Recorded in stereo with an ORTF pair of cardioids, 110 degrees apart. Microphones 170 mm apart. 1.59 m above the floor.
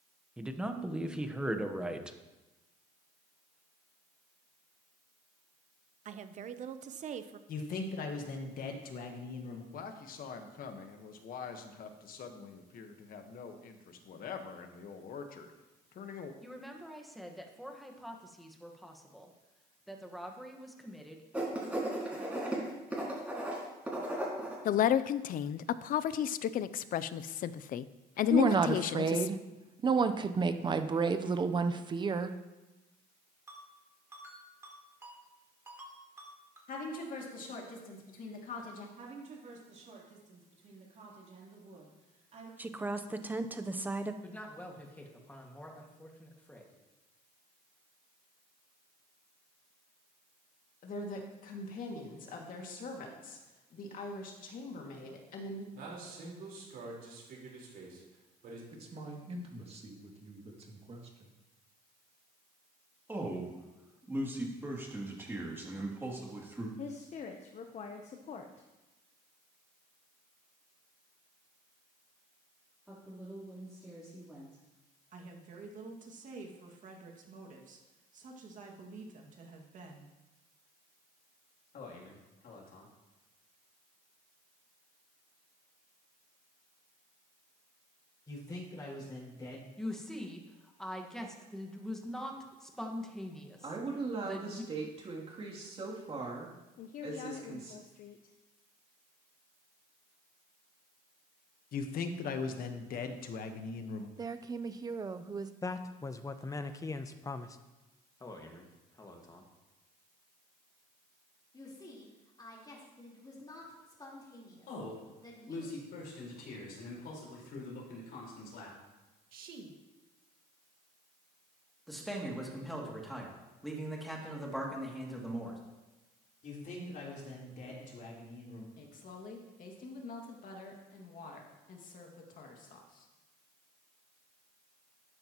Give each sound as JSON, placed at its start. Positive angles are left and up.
{"t": 0.4, "sound": "a man speaking", "azimuth_deg": -5, "distance_m": 1.1}
{"t": 6.0, "sound": "a woman speaking", "azimuth_deg": -45, "distance_m": 0.8}
{"t": 7.5, "sound": "a man speaking", "azimuth_deg": 60, "distance_m": 1.8}
{"t": 9.7, "sound": "a man speaking", "azimuth_deg": 55, "distance_m": 1.4}
{"t": 16.4, "sound": "a woman speaking", "azimuth_deg": 0, "distance_m": 1.5}
{"t": 21.3, "sound": "writing", "azimuth_deg": -10, "distance_m": 4.5}
{"t": 24.6, "sound": "a woman speaking", "azimuth_deg": 55, "distance_m": 0.5}
{"t": 28.3, "sound": "a woman speaking", "azimuth_deg": -30, "distance_m": 0.8}
{"t": 33.5, "sound": "a ringtone", "azimuth_deg": -15, "distance_m": 3.0}
{"t": 36.7, "sound": "a woman speaking", "azimuth_deg": 55, "distance_m": 2.5}
{"t": 39.0, "sound": "a woman speaking", "azimuth_deg": -45, "distance_m": 3.5}
{"t": 42.6, "sound": "a woman speaking", "azimuth_deg": -10, "distance_m": 0.8}
{"t": 44.2, "sound": "a man speaking", "azimuth_deg": 10, "distance_m": 2.0}
{"t": 50.8, "sound": "a woman speaking", "azimuth_deg": 55, "distance_m": 2.5}
{"t": 55.7, "sound": "a man speaking", "azimuth_deg": -65, "distance_m": 4.5}
{"t": 58.7, "sound": "a man speaking", "azimuth_deg": -35, "distance_m": 2.5}
{"t": 63.1, "sound": "a man speaking", "azimuth_deg": -15, "distance_m": 2.5}
{"t": 66.8, "sound": "a woman speaking", "azimuth_deg": 40, "distance_m": 0.9}
{"t": 72.9, "sound": "a woman speaking", "azimuth_deg": -5, "distance_m": 3.5}
{"t": 75.1, "sound": "a woman speaking", "azimuth_deg": -50, "distance_m": 2.0}
{"t": 81.7, "sound": "a man speaking", "azimuth_deg": 60, "distance_m": 3.0}
{"t": 88.3, "sound": "a man speaking", "azimuth_deg": 25, "distance_m": 6.0}
{"t": 89.8, "sound": "a woman speaking", "azimuth_deg": 5, "distance_m": 1.7}
{"t": 93.6, "sound": "a woman speaking", "azimuth_deg": -35, "distance_m": 3.0}
{"t": 96.8, "sound": "a woman speaking", "azimuth_deg": 55, "distance_m": 0.7}
{"t": 101.7, "sound": "a man speaking", "azimuth_deg": 60, "distance_m": 1.2}
{"t": 104.2, "sound": "a woman speaking", "azimuth_deg": -25, "distance_m": 0.6}
{"t": 105.6, "sound": "a man speaking", "azimuth_deg": 20, "distance_m": 0.8}
{"t": 108.2, "sound": "a man speaking", "azimuth_deg": 20, "distance_m": 1.9}
{"t": 111.5, "sound": "a woman speaking", "azimuth_deg": 25, "distance_m": 4.0}
{"t": 114.7, "sound": "a man speaking", "azimuth_deg": 70, "distance_m": 5.0}
{"t": 119.3, "sound": "a woman speaking", "azimuth_deg": -60, "distance_m": 2.0}
{"t": 121.9, "sound": "a man speaking", "azimuth_deg": 0, "distance_m": 2.5}
{"t": 126.4, "sound": "a man speaking", "azimuth_deg": 50, "distance_m": 3.5}
{"t": 128.8, "sound": "a woman speaking", "azimuth_deg": 55, "distance_m": 2.0}